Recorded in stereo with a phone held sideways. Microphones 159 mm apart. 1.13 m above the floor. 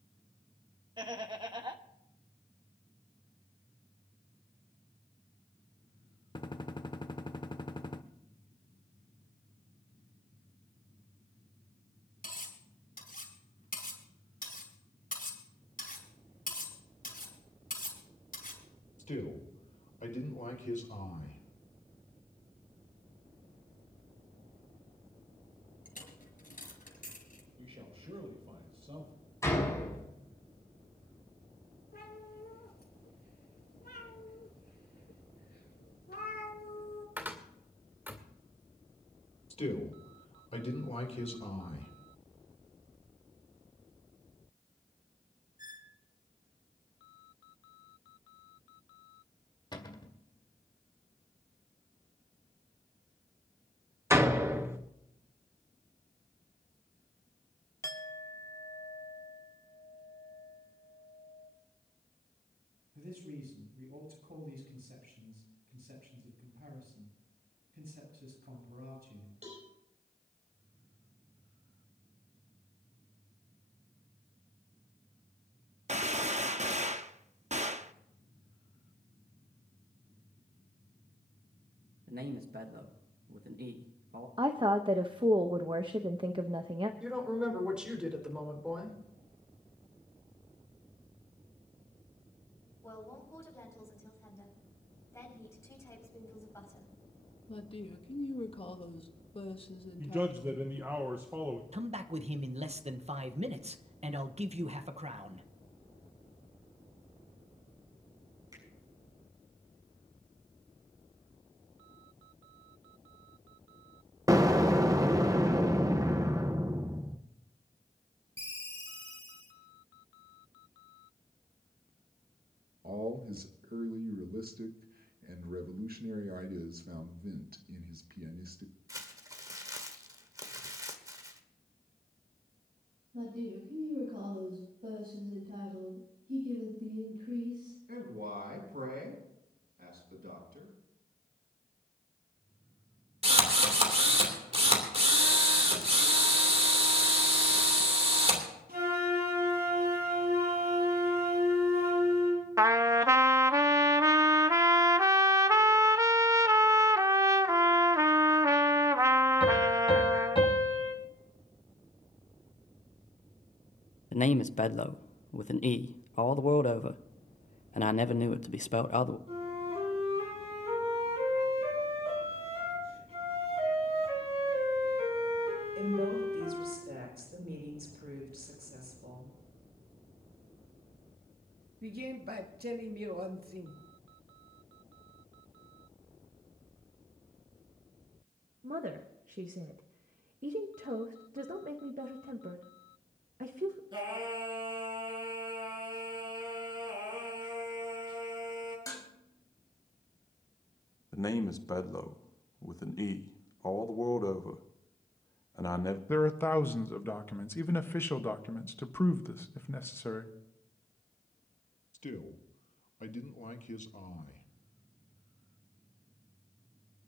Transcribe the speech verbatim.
Still, I didn't like his eye. We shall surely find something. Still, I didn't like his eye. For this reason, we ought to call these conceptions conceptions of comparison, conceptus comparatio. The name is Bedlo, with an E. Oh. I thought that a fool would worship and think of nothing else. You don't remember what you did at the moment, boy. Boil one quart of lentils until tender. Then heat two tablespoonfuls of butter. My dear, can you recall those verses in... He judged that in the hours following. Come back with him in less than five minutes, and I'll give you half a crown. All his early realistic and revolutionary ideas found vent in his pianistic... My dear, can you recall those verses entitled, He giveth the increase? And why, pray? Asked the doctor. The name is Bedlo, with an E, all the world over, and I never knew it to be spelt otherwise. In both these respects, the meetings proved successful. Begin by telling me one thing. Mother, she said, eating toast does not make me better tempered. I feel... The name is Bedlo, with an E, all the world over, and I never... There are thousands of documents, even official documents, to prove this, if necessary. Still, I didn't like his eye.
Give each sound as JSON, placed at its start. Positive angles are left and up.
{"t": 1.0, "sound": "laughter", "side_deg": -30, "distance_m": 1.4}
{"t": 6.3, "sound": "a gunshot", "side_deg": 30, "distance_m": 0.8}
{"t": 12.2, "sound": "cutlery clinking", "side_deg": 65, "distance_m": 5.0}
{"t": 19.0, "sound": "a man speaking", "side_deg": 50, "distance_m": 5.0}
{"t": 25.9, "sound": "a dropped coin", "side_deg": 60, "distance_m": 4.5}
{"t": 27.6, "sound": "a man speaking", "side_deg": -40, "distance_m": 5.5}
{"t": 29.4, "sound": "a door slam", "side_deg": 15, "distance_m": 6.0}
{"t": 31.9, "sound": "a cat meowing", "side_deg": 80, "distance_m": 4.5}
{"t": 37.2, "sound": "a cupboard door", "side_deg": -10, "distance_m": 2.5}
{"t": 39.5, "sound": "a man speaking", "side_deg": 40, "distance_m": 3.0}
{"t": 45.6, "sound": "a squeak", "side_deg": 55, "distance_m": 1.1}
{"t": 49.7, "sound": "a cupboard door", "side_deg": 25, "distance_m": 1.7}
{"t": 54.1, "sound": "a door slam", "side_deg": -15, "distance_m": 1.1}
{"t": 57.8, "sound": "a clink", "side_deg": 20, "distance_m": 1.4}
{"t": 63.0, "sound": "a man speaking", "side_deg": -75, "distance_m": 8.0}
{"t": 69.4, "sound": "a cowbell", "side_deg": -45, "distance_m": 6.0}
{"t": 75.9, "sound": "a gunshot", "side_deg": -45, "distance_m": 0.7}
{"t": 82.1, "sound": "a man speaking", "side_deg": -80, "distance_m": 1.3}
{"t": 84.4, "sound": "a woman speaking", "side_deg": -30, "distance_m": 0.8}
{"t": 87.0, "sound": "a woman speaking", "side_deg": -5, "distance_m": 4.5}
{"t": 92.8, "sound": "a woman speaking", "side_deg": 15, "distance_m": 6.0}
{"t": 97.5, "sound": "a woman speaking", "side_deg": 35, "distance_m": 1.1}
{"t": 100.0, "sound": "a man speaking", "side_deg": -15, "distance_m": 1.0}
{"t": 101.7, "sound": "a man speaking", "side_deg": -45, "distance_m": 1.0}
{"t": 108.5, "sound": "a finger snap", "side_deg": -25, "distance_m": 7.0}
{"t": 114.3, "sound": "an explosion", "side_deg": -20, "distance_m": 0.9}
{"t": 118.4, "sound": "a ringtone", "side_deg": -40, "distance_m": 3.0}
{"t": 122.8, "sound": "a man speaking", "side_deg": -70, "distance_m": 1.5}
{"t": 128.9, "sound": "crumpling", "side_deg": -20, "distance_m": 1.6}
{"t": 133.1, "sound": "a woman speaking", "side_deg": -65, "distance_m": 8.5}
{"t": 137.9, "sound": "a man speaking", "side_deg": -90, "distance_m": 8.0}
{"t": 143.2, "sound": "a drill", "side_deg": -40, "distance_m": 3.0}
{"t": 148.7, "sound": "a flute", "side_deg": -85, "distance_m": 7.5}
{"t": 152.6, "sound": "a trumpet", "side_deg": -20, "distance_m": 0.5}
{"t": 159.4, "sound": "a piano", "side_deg": 35, "distance_m": 6.5}
{"t": 164.1, "sound": "a man speaking", "side_deg": 50, "distance_m": 0.5}
{"t": 169.3, "sound": "a flute", "side_deg": -40, "distance_m": 5.5}
{"t": 175.8, "sound": "a woman speaking", "side_deg": -80, "distance_m": 6.0}
{"t": 181.8, "sound": "a man speaking", "side_deg": -75, "distance_m": 2.5}
{"t": 188.6, "sound": "a woman speaking", "side_deg": -55, "distance_m": 1.1}
{"t": 193.9, "sound": "singing", "side_deg": -30, "distance_m": 5.0}
{"t": 198.9, "sound": "dishes clattering", "side_deg": 20, "distance_m": 4.0}
{"t": 201.1, "sound": "a man speaking", "side_deg": 20, "distance_m": 1.0}
{"t": 206.1, "sound": "a man speaking", "side_deg": 15, "distance_m": 1.1}
{"t": 211.9, "sound": "a man speaking", "side_deg": 50, "distance_m": 1.2}